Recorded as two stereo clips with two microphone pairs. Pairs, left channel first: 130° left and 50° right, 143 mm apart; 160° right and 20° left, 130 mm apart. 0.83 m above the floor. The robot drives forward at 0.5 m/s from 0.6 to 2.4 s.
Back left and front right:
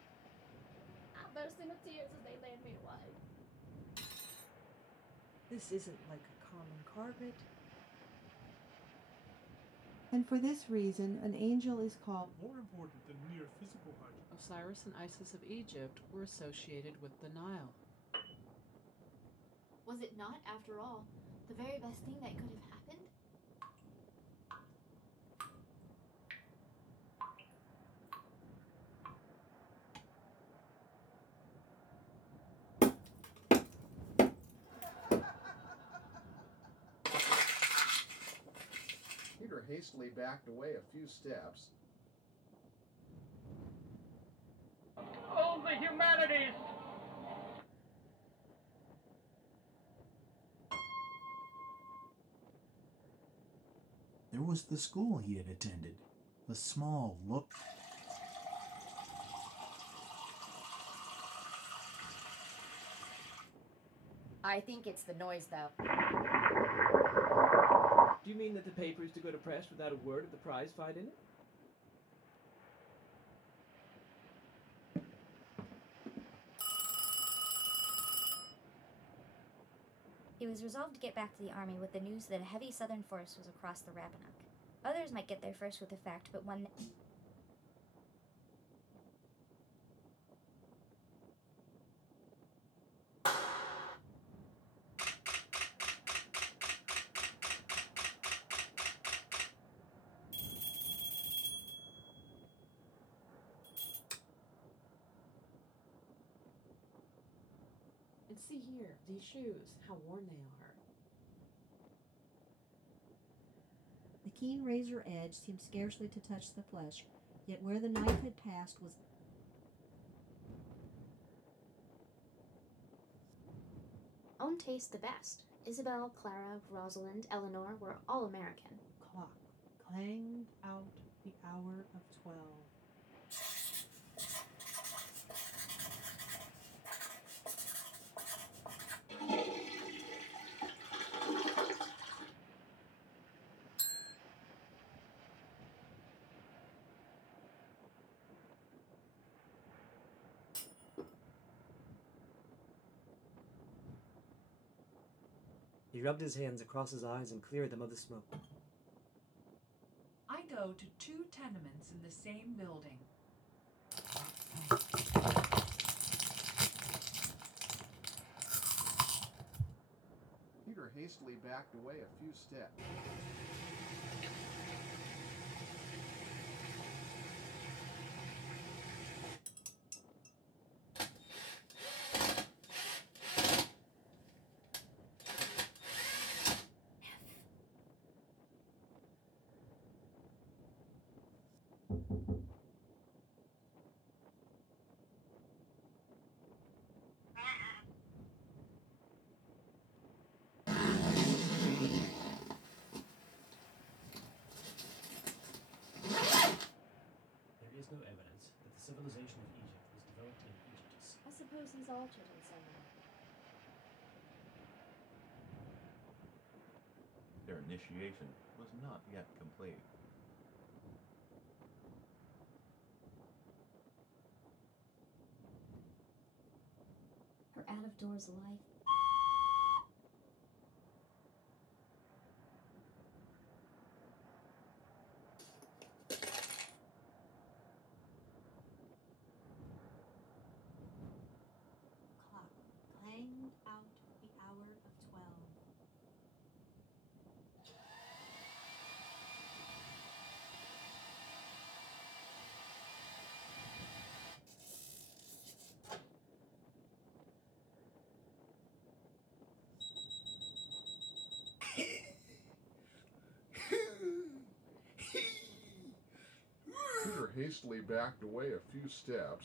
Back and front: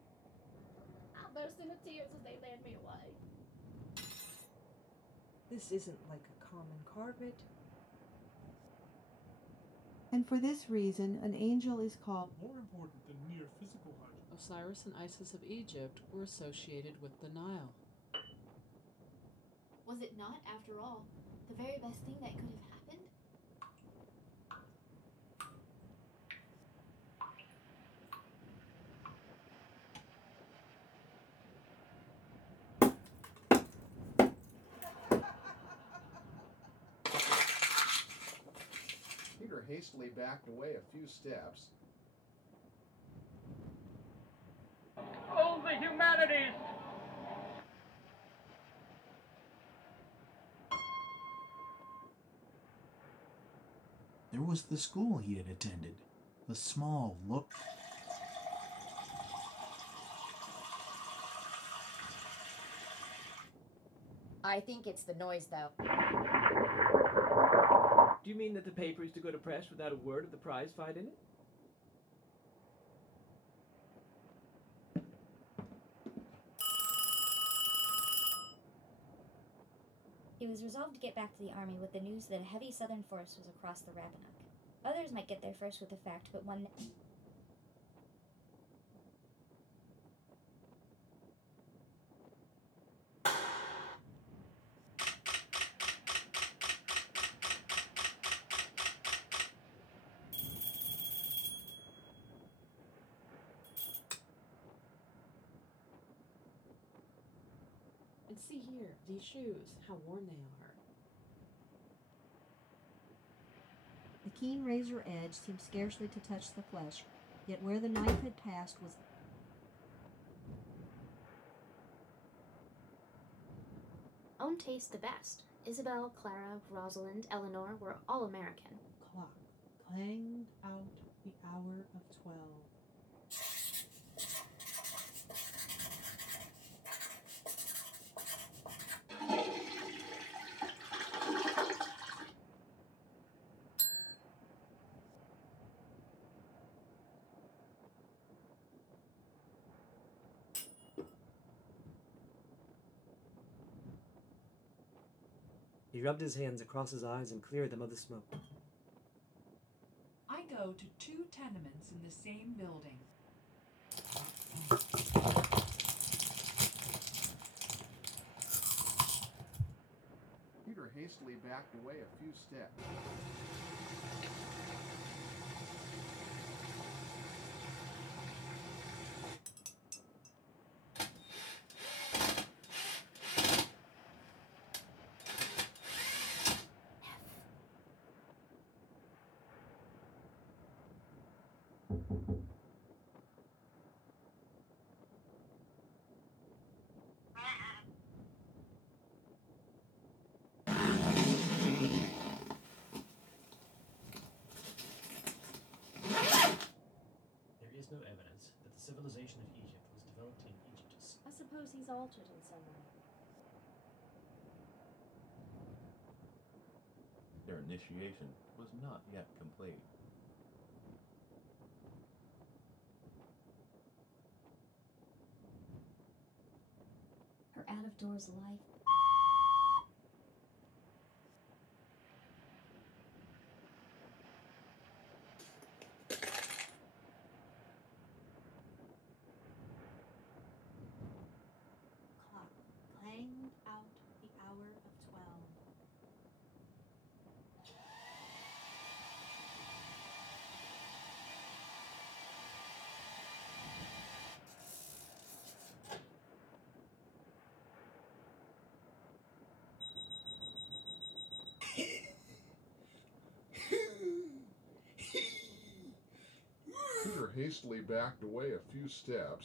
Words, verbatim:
I'll burst into tears as they led me away. This isn't like a common carpet. And for this reason, an angel is called more important than mere physical hygiene. Osiris and Isis of Egypt were associated with the Nile. Was it not, after all, the very best thing that could have happened? Peter hastily backed away a few steps. Oh, the humanities! There was the school he had attended, the small look. I think it's the noise, though. Do you mean that the paper is to go to press without a word of the prize fight in it? He was resolved to get back to the army with the news that a heavy southern force was across the Rappahannock. Others might get there first with the fact, but one... And see here, these shoes, how worn they are. The keen razor edge seemed scarcely to touch the flesh, yet where the knife had passed was... Own taste the best. Isabel, Clara, Rosalind, Eleanor were all American. Clock clanged out the hour of twelve. He rubbed his hands across his eyes and cleared them of the smoke. I go to two tenements in the same building. Peter hastily backed away a few steps. There is no evidence that the civilization of Egypt was developed in Egypt. I suppose he's altered in some way. Their initiation was not yet complete. Her out-of-doors life. Clock clanged out the hour of twelve. Peter hastily backed away a few steps.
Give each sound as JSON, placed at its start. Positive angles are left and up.
{"t": 1.1, "sound": "a woman speaking", "azimuth_deg": -135, "distance_m": 0.5}
{"t": 4.0, "sound": "cutlery clinking", "azimuth_deg": 75, "distance_m": 0.8}
{"t": 5.5, "sound": "a woman speaking", "azimuth_deg": -145, "distance_m": 0.6}
{"t": 10.1, "sound": "a woman speaking", "azimuth_deg": -110, "distance_m": 0.6}
{"t": 12.3, "sound": "a man speaking", "azimuth_deg": -140, "distance_m": 1.2}
{"t": 14.3, "sound": "a woman speaking", "azimuth_deg": -155, "distance_m": 0.5}
{"t": 18.1, "sound": "a piano", "azimuth_deg": 70, "distance_m": 0.6}
{"t": 19.9, "sound": "a woman speaking", "azimuth_deg": -145, "distance_m": 1.5}
{"t": 23.6, "sound": "dripping", "azimuth_deg": -135, "distance_m": 0.9}
{"t": 29.9, "sound": "tapping", "azimuth_deg": -150, "distance_m": 1.3}
{"t": 32.8, "sound": "hammering", "azimuth_deg": 135, "distance_m": 0.8}
{"t": 34.5, "sound": "laughter", "azimuth_deg": -175, "distance_m": 2.0}
{"t": 37.0, "sound": "crumpling", "azimuth_deg": 175, "distance_m": 1.1}
{"t": 39.4, "sound": "a man speaking", "azimuth_deg": -170, "distance_m": 1.4}
{"t": 45.0, "sound": "a shout", "azimuth_deg": -100, "distance_m": 0.5}
{"t": 50.7, "sound": "a piano", "azimuth_deg": 180, "distance_m": 1.5}
{"t": 54.3, "sound": "a man speaking", "azimuth_deg": -70, "distance_m": 0.6}
{"t": 57.5, "sound": "a running tap", "azimuth_deg": 170, "distance_m": 1.7}
{"t": 64.4, "sound": "a woman speaking", "azimuth_deg": -125, "distance_m": 0.6}
{"t": 65.8, "sound": "boiling", "azimuth_deg": 65, "distance_m": 0.6}
{"t": 68.2, "sound": "a man speaking", "azimuth_deg": 150, "distance_m": 0.5}
{"t": 75.0, "sound": "footsteps", "azimuth_deg": -105, "distance_m": 0.9}
{"t": 76.6, "sound": "a phone ringing", "azimuth_deg": -175, "distance_m": 0.6}
{"t": 80.4, "sound": "a woman speaking", "azimuth_deg": 35, "distance_m": 0.6}
{"t": 86.8, "sound": "a snare drum", "azimuth_deg": -165, "distance_m": 1.5}
{"t": 93.2, "sound": "a clap", "azimuth_deg": 180, "distance_m": 1.6}
{"t": 95.0, "sound": "a camera shutter", "azimuth_deg": -160, "distance_m": 1.6}
{"t": 100.3, "sound": "a bell", "azimuth_deg": -20, "distance_m": 0.5}
{"t": 104.1, "sound": "a finger snap", "azimuth_deg": 130, "distance_m": 1.0}
{"t": 108.3, "sound": "a woman speaking", "azimuth_deg": 175, "distance_m": 1.0}
{"t": 114.2, "sound": "a woman speaking", "azimuth_deg": -85, "distance_m": 0.5}
{"t": 118.0, "sound": "a door slam", "azimuth_deg": 175, "distance_m": 1.9}
{"t": 124.4, "sound": "a woman speaking", "azimuth_deg": 90, "distance_m": 0.8}
{"t": 128.9, "sound": "a woman speaking", "azimuth_deg": -125, "distance_m": 1.4}
{"t": 133.3, "sound": "writing", "azimuth_deg": -155, "distance_m": 1.3}
{"t": 139.1, "sound": "a toilet flushing", "azimuth_deg": 110, "distance_m": 1.7}
{"t": 143.8, "sound": "a bell", "azimuth_deg": 170, "distance_m": 0.9}
{"t": 150.5, "sound": "a clunk", "azimuth_deg": -170, "distance_m": 0.6}
{"t": 155.9, "sound": "a man speaking", "azimuth_deg": 175, "distance_m": 0.6}
{"t": 158.3, "sound": "a cupboard door", "azimuth_deg": 175, "distance_m": 1.0}
{"t": 160.3, "sound": "a woman speaking", "azimuth_deg": -140, "distance_m": 1.6}
{"t": 163.9, "sound": "chewing", "azimuth_deg": 30, "distance_m": 0.8}
{"t": 170.7, "sound": "a man speaking", "azimuth_deg": -45, "distance_m": 0.7}
{"t": 172.8, "sound": "boiling", "azimuth_deg": 105, "distance_m": 1.3}
{"t": 179.5, "sound": "dishes clattering", "azimuth_deg": 110, "distance_m": 1.0}
{"t": 180.9, "sound": "a drill", "azimuth_deg": 180, "distance_m": 1.5}
{"t": 187.0, "sound": "whispering", "azimuth_deg": 145, "distance_m": 0.9}
{"t": 191.9, "sound": "knocking", "azimuth_deg": 90, "distance_m": 0.9}
{"t": 197.3, "sound": "a cat meowing", "azimuth_deg": 110, "distance_m": 1.2}
{"t": 200.7, "sound": "a zipper", "azimuth_deg": 140, "distance_m": 1.0}
{"t": 207.6, "sound": "a man speaking", "azimuth_deg": 175, "distance_m": 1.7}
{"t": 211.2, "sound": "a woman speaking", "azimuth_deg": 160, "distance_m": 1.0}
{"t": 217.5, "sound": "a man speaking", "azimuth_deg": -150, "distance_m": 0.9}
{"t": 227.5, "sound": "a woman speaking", "azimuth_deg": 165, "distance_m": 1.8}
{"t": 228.9, "sound": "a flute", "azimuth_deg": 150, "distance_m": 1.1}
{"t": 235.4, "sound": "a pop", "azimuth_deg": 135, "distance_m": 0.6}
{"t": 242.1, "sound": "a woman speaking", "azimuth_deg": 175, "distance_m": 2.0}
{"t": 247.6, "sound": "a hair dryer", "azimuth_deg": 175, "distance_m": 2.0}
{"t": 254.5, "sound": "a squeak", "azimuth_deg": 180, "distance_m": 1.7}
{"t": 255.8, "sound": "a microwave", "azimuth_deg": -170, "distance_m": 0.9}
{"t": 259.8, "sound": "an alarm clock", "azimuth_deg": 80, "distance_m": 0.5}
{"t": 261.6, "sound": "a gasp", "azimuth_deg": 50, "distance_m": 0.7}
{"t": 267.0, "sound": "a man speaking", "azimuth_deg": -160, "distance_m": 0.7}